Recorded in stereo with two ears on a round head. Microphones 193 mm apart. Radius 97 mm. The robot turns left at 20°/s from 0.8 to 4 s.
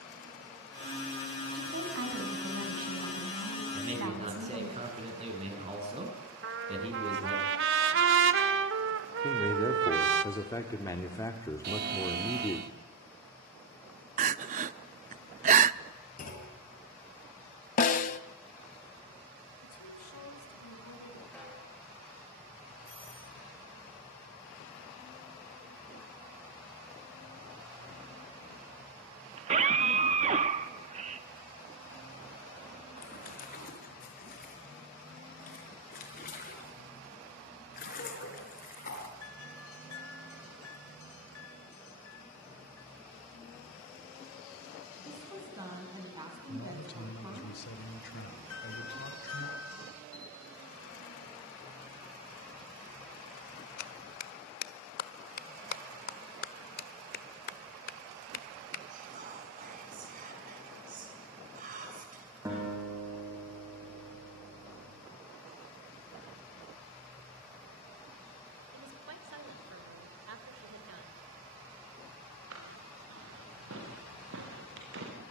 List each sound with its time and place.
1.5 s a woman speaking: 45° right, 6 m; by 4.7 s 95° right, 6 m
3.7 s a man speaking: 35° right (ahead or behind), 6.5 m; by 7.4 s 30° right (ahead or behind), 6.5 m
6.4 s a trumpet: 60° right (ahead or behind), 1.6 m
9.2 s a man speaking: 15° left (ahead or behind), 1.7 m
11.6 s a buzzer: 50° right (ahead or behind), 1.6 m
14.2 s crying: 35° right (ahead or behind), 0.7 m
16.2 s a clunk: 40° left (ahead or behind), 5 m
17.8 s a snare drum: 40° left (ahead or behind), 0.9 m
19.6 s a woman speaking: 75° left (ahead or behind), 4 m
21.3 s a snare drum: 5° left (ahead or behind), 8.5 m
22.9 s a doorbell: 10° right (ahead or behind), 9.5 m
29.4 s a scream: 30° right (ahead or behind), 0.9 m
33.0 s a splash: 40° left (ahead or behind), 5 m
39.2 s a doorbell: 70° left (ahead or behind), 4.5 m
45.0 s a woman speaking: 20° right (ahead or behind), 7 m
46.5 s a man speaking: 50° left (ahead or behind), 2.5 m
48.5 s a doorbell: 75° left (ahead or behind), 6.5 m
50.1 s a camera shutter: 5° left (ahead or behind), 5 m
53.8 s a clap: 45° left (ahead or behind), 1.5 m
58.9 s whispering: 40° right (ahead or behind), 6 m
62.5 s a guitar: 15° right (ahead or behind), 9 m
68.7 s a woman speaking: 70° right (ahead or behind), 2 m
72.5 s footsteps: 70° right (ahead or behind), 8.5 m; by 75.1 s 55° right (ahead or behind), 7 m